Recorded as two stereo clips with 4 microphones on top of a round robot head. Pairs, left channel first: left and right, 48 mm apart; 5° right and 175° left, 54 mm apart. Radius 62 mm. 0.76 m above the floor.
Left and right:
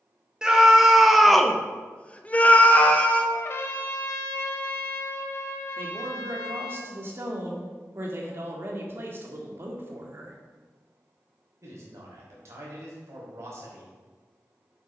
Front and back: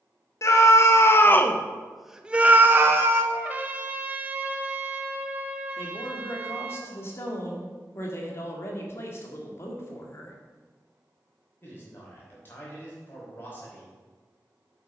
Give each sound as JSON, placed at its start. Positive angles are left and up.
{"t": 0.4, "sound": "a scream", "azimuth_deg": -15, "distance_m": 1.4}
{"t": 3.3, "sound": "a trumpet", "azimuth_deg": 120, "distance_m": 0.7}
{"t": 5.8, "sound": "a woman speaking", "azimuth_deg": -45, "distance_m": 1.6}
{"t": 11.6, "sound": "a man speaking", "azimuth_deg": -60, "distance_m": 3.0}